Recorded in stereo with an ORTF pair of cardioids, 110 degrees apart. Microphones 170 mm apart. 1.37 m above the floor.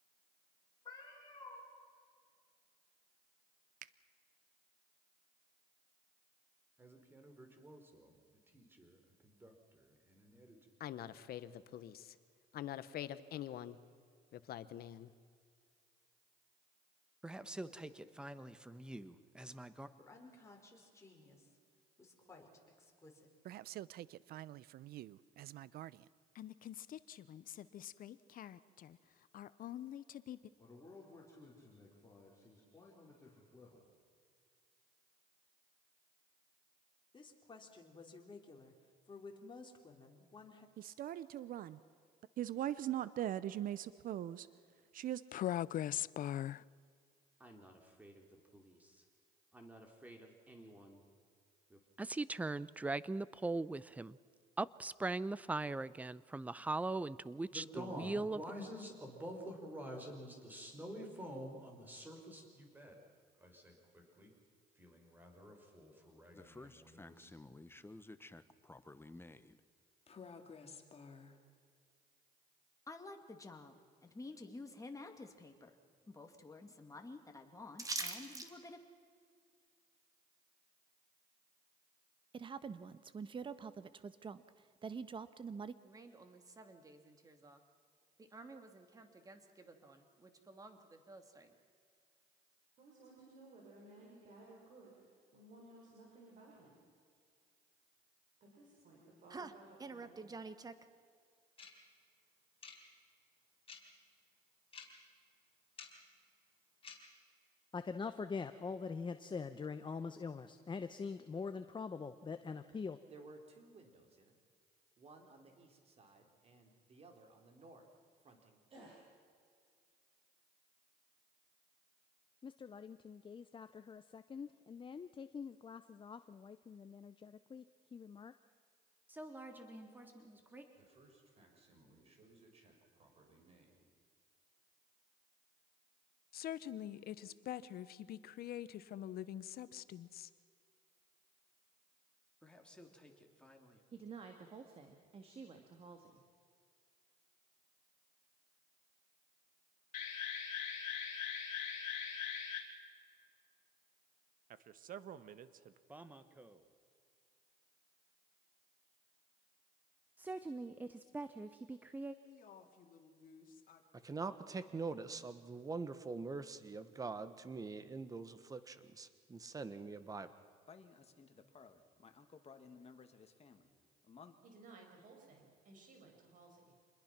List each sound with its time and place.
0.8 s a cat meowing: 25° left, 8 m
3.8 s a finger snap: 55° right, 0.7 m
6.8 s a man speaking: 10° right, 4 m
10.8 s a woman speaking: 65° left, 1.1 m
17.2 s a man speaking: 5° right, 1.2 m
20.0 s a woman speaking: 15° left, 5.5 m
23.4 s a man speaking: 65° right, 0.6 m
26.4 s a woman speaking: 60° left, 0.8 m
30.6 s a man speaking: 20° left, 4.5 m
37.1 s a woman speaking: 30° left, 3 m
40.8 s a woman speaking: 60° right, 0.7 m
42.4 s a woman speaking: 55° right, 0.7 m
45.3 s a woman speaking: 55° left, 0.5 m
47.4 s a woman speaking: 10° right, 3 m
52.0 s a woman speaking: 10° right, 0.6 m
57.5 s a man speaking: 10° right, 5.5 m
62.5 s a man speaking: 10° right, 6 m
66.3 s a man speaking: 15° left, 1.1 m
70.1 s a woman speaking: 40° left, 2.5 m
72.9 s a woman speaking: 20° left, 2.5 m
77.8 s a splash: 20° right, 2.5 m
82.3 s a woman speaking: 30° right, 1.2 m
85.8 s a woman speaking: 20° right, 2.5 m
92.8 s a woman speaking: 50° right, 6.5 m
99.3 s a woman speaking: 20° right, 1.6 m
101.6 s ticking: 35° left, 4 m
107.7 s a man speaking: 30° left, 0.9 m
113.1 s a man speaking: 35° right, 4 m
118.7 s a gasp: 35° right, 9.5 m
122.4 s a woman speaking: 30° left, 0.6 m
129.1 s a woman speaking: 10° right, 3.5 m
130.8 s a man speaking: 35° right, 7 m
136.3 s a woman speaking: 65° left, 1.0 m
142.4 s a man speaking: 5° left, 3.5 m
143.9 s a woman speaking: 35° right, 2 m
149.9 s an alarm: 50° left, 4 m
154.5 s a man speaking: 55° right, 1.3 m
155.9 s a man speaking: 10° right, 1.6 m
160.2 s a woman speaking: 10° right, 0.8 m
162.2 s a woman speaking: 55° left, 3 m
163.9 s a man speaking: 20° right, 1.5 m
170.7 s a man speaking: 40° left, 2 m
174.4 s a woman speaking: 50° right, 6.5 m